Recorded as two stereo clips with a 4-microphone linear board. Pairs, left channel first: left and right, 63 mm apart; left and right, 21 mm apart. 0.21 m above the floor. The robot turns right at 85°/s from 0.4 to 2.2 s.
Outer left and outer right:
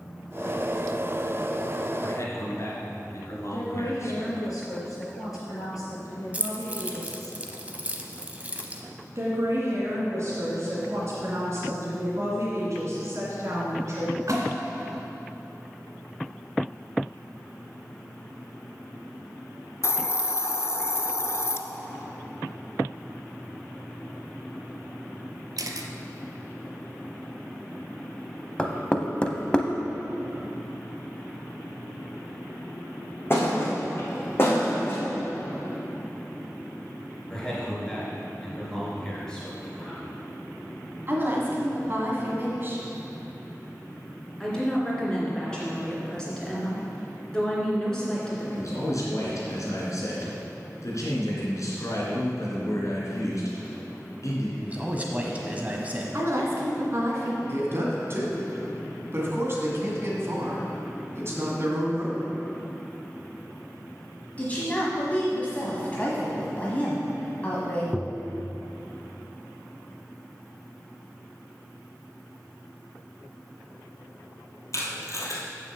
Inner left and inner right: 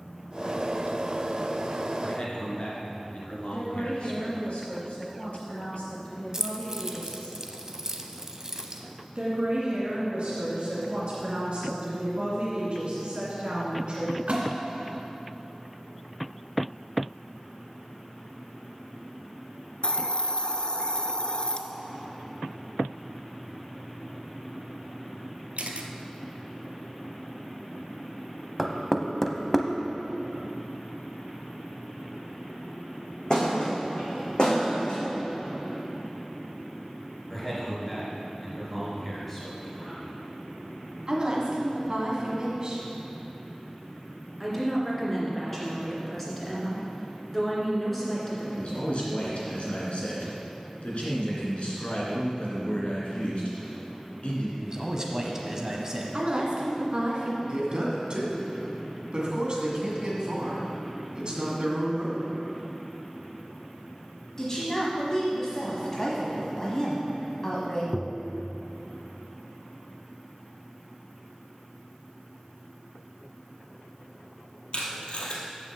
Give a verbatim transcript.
Go ahead, come back. In her long hair. According to Nicholas words that once pronounced them to be well ages. Their gray hair and whiskers that once pronounced them to be above the ages set down in tree. Her head hung back, and her long hair swept the ground. I will ask him, Papa, if you wish. I do not recommend matrimony at present, Emma, though I mean no slight to them. It's always white, as I have said. The change I can describe only by the word I have used. It is always white, as I have said. I will ask him, Papa, if you wish. They've done it, too. But of course, they can't get far. It's not their own road. Did she not believe herself trifled with by him? Outrage.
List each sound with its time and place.
2.0 s a man speaking: 40° left (ahead or behind), 2 m; by 4.5 s 50° left (ahead or behind), 2 m
3.5 s a woman speaking: 70° left (ahead or behind), 3.5 m
6.3 s keys jangling: 25° right (ahead or behind), 0.7 m
9.2 s a woman speaking: 50° right (ahead or behind), 2 m
14.3 s a splash: 55° right (ahead or behind), 2.5 m
19.8 s a hiss: 50° left (ahead or behind), 0.5 m
25.6 s a camera shutter: 85° right, 0.7 m
28.6 s knocking: 15° left (ahead or behind), 0.6 m
33.3 s a thud: 40° left (ahead or behind), 3 m
37.3 s a man speaking: 10° left (ahead or behind), 3 m
41.1 s a woman speaking: 35° right (ahead or behind), 1.6 m
44.4 s a woman speaking: 10° left (ahead or behind), 2.5 m
48.5 s a man speaking: 60° left (ahead or behind), 3 m
54.6 s a man speaking: 25° right (ahead or behind), 1.1 m
56.1 s a woman speaking: 45° right (ahead or behind), 2 m
57.5 s a man speaking: 45° right (ahead or behind), 2 m
64.4 s a woman speaking: 25° left (ahead or behind), 1.3 m
67.9 s tapping: centre (ahead or behind), 0.7 m
74.7 s tape being pulled: 55° left (ahead or behind), 1.8 m